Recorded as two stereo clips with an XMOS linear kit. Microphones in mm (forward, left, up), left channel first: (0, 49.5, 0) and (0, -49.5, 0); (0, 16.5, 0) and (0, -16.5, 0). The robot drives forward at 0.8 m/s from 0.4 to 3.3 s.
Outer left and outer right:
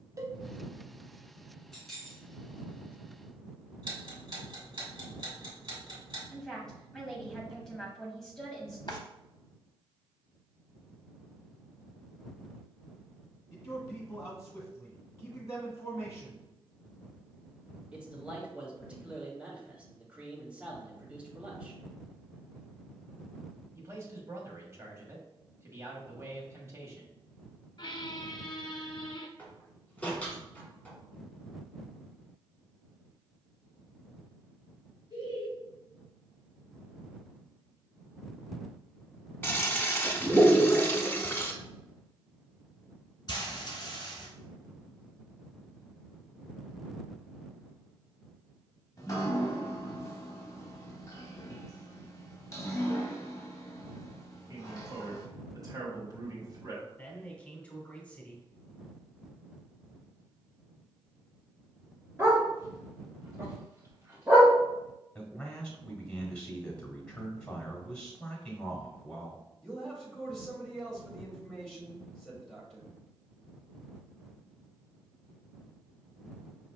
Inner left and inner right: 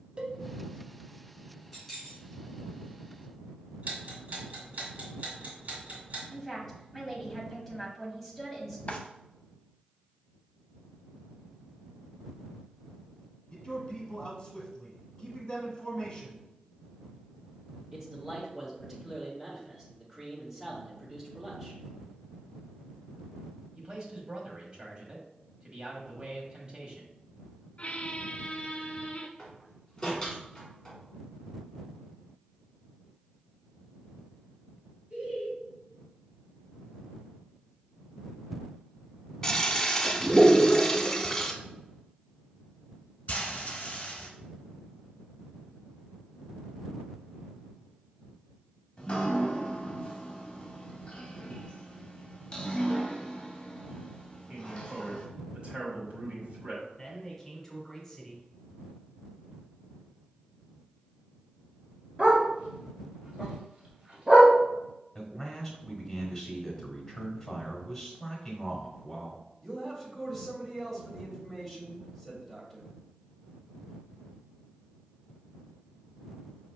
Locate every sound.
0.2 s a cowbell: 35° right (ahead or behind), 0.5 m
1.7 s keys jangling: centre (ahead or behind), 1.9 m
3.8 s ticking: 50° right (ahead or behind), 2 m
6.3 s a woman speaking: 5° left (ahead or behind), 1.4 m
8.9 s a drawer: 45° left (ahead or behind), 0.8 m
13.5 s a man speaking: 25° left (ahead or behind), 1.4 m
17.9 s a man speaking: 10° right (ahead or behind), 1.5 m
23.8 s a man speaking: 30° right (ahead or behind), 1.3 m
27.8 s a squeak: 50° left (ahead or behind), 0.5 m
29.4 s a door slam: 15° left (ahead or behind), 1.8 m
35.1 s laughter: 40° right (ahead or behind), 2.5 m
39.4 s a toilet flushing: 25° left (ahead or behind), 0.6 m
43.3 s frying: 45° left (ahead or behind), 1.1 m
49.0 s dripping: 30° left (ahead or behind), 0.9 m
54.5 s a man speaking: 40° right (ahead or behind), 1.8 m
57.0 s a man speaking: 15° left (ahead or behind), 1.3 m
62.2 s a dog barking: 30° right (ahead or behind), 2 m
65.2 s a man speaking: 15° left (ahead or behind), 1.2 m
69.6 s a man speaking: 5° left (ahead or behind), 1.4 m